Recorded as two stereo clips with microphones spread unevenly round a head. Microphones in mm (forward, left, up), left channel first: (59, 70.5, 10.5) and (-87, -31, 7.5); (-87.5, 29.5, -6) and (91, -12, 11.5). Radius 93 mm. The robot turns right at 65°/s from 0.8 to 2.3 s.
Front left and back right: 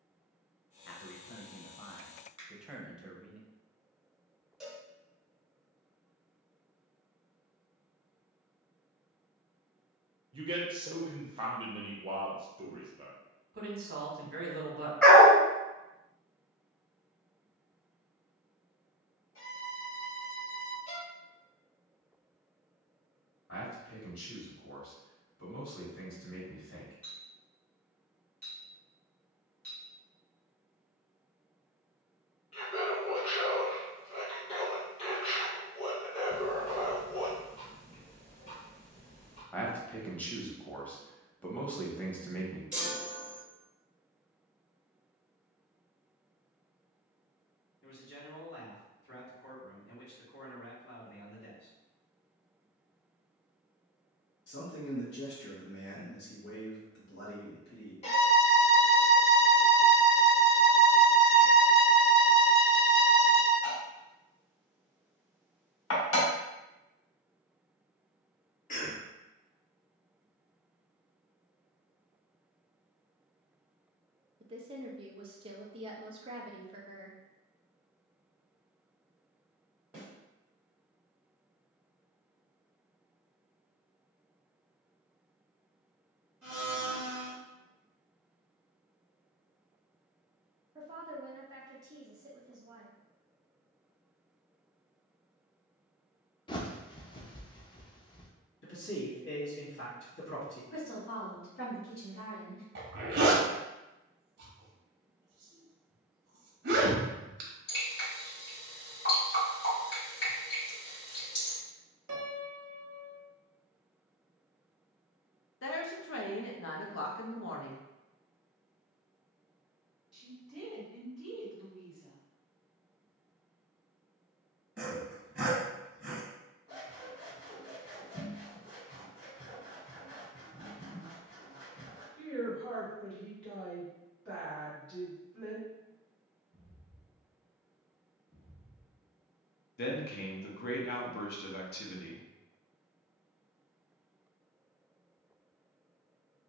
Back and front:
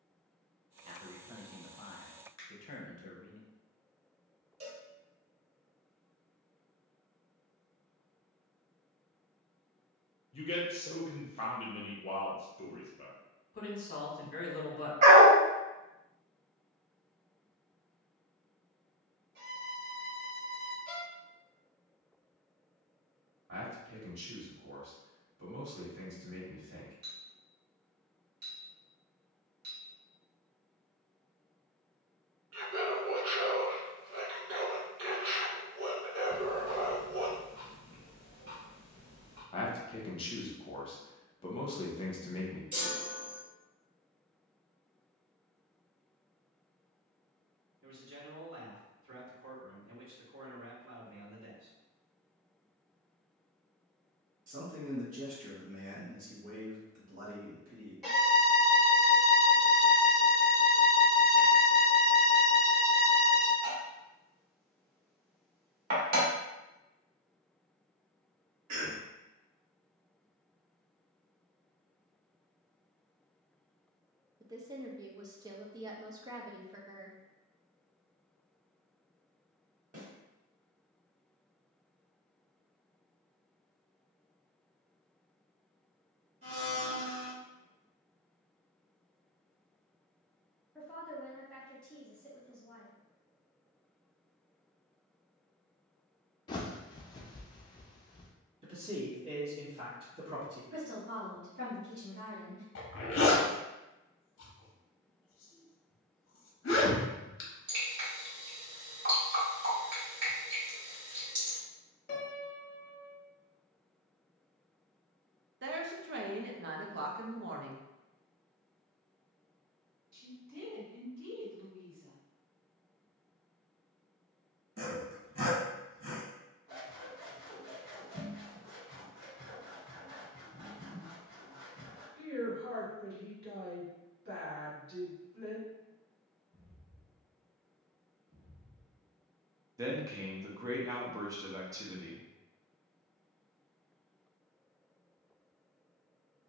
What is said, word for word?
After replenishing the fire, return to reading. You get so confounded many wild stories about it. Putting salt and very little butter. I have to pick and choose, of course, but mostly things to make me think. You better watch out. I can come and get you whenever I want. I have to pick and choose, of course, but mostly things to make me... There was a general laugh throughout the courtroom, in which the coroner rapped loudly on the desk. Something in the gesture of the man as he waved the bloody and pitying... This interview was still of the utmost gravity for her. Her father went up after tea to sit with his wife. The perceive is, in fact, the property. Crystal followed from the kitchen garden. There's a train at nine o'clock in the morning. She did, indeed, Louisa. Dear heart, but he died bad, did Flint. Then came the great outburst of activity.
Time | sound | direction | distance
0.8 | a man speaking | 35° left | 0.7 m
2.4 | a finger snap | 95° left | 1.2 m
4.6 | a cowbell | 55° right | 0.9 m
10.3 | a man speaking | 175° left | 0.7 m
13.5 | a man speaking | 160° right | 1.0 m
15.0 | a dog barking | 50° right | 0.8 m
19.4 | a violin | 15° left | 1.1 m
20.9 | a violin | 80° left | 0.6 m
23.5 | a man speaking | 5° left | 1.7 m
27.0 | a clink | 45° right | 1.1 m
32.5 | laughter | 20° right | 1.5 m
36.3 | ticking | 20° right | 1.5 m
39.5 | a man speaking | 115° left | 0.8 m
42.7 | a chime | 60° right | 1.8 m
47.8 | a man speaking | straight ahead | 1.3 m
54.5 | a man speaking | 30° left | 1.4 m
58.0 | a violin | 70° left | 0.9 m
63.6 | cutlery clinking | 25° left | 1.2 m
68.7 | a cough | 10° right | 1.2 m
74.4 | a woman speaking | 85° right | 0.5 m
79.9 | a snare drum | 60° right | 1.5 m
86.4 | a blender | 60° right | 1.8 m
90.8 | a woman speaking | 125° right | 0.8 m
96.5 | a bird | 100° left | 0.5 m
98.6 | a man speaking | 45° left | 1.2 m
100.7 | a woman speaking | 5° left | 1.4 m
102.8 | a zipper | 170° right | 0.8 m
107.7 | dripping | 10° left | 1.8 m
112.1 | a piano | 150° right | 0.7 m
115.6 | a woman speaking | 15° left | 0.6 m
120.1 | a woman speaking | 60° right | 1.6 m
124.8 | sawing | 60° right | 1.9 m
126.7 | scissors | 15° left | 1.8 m
132.2 | a woman speaking | 50° right | 1.6 m
136.5 | footsteps | 105° right | 1.2 m
139.8 | a man speaking | 60° left | 0.7 m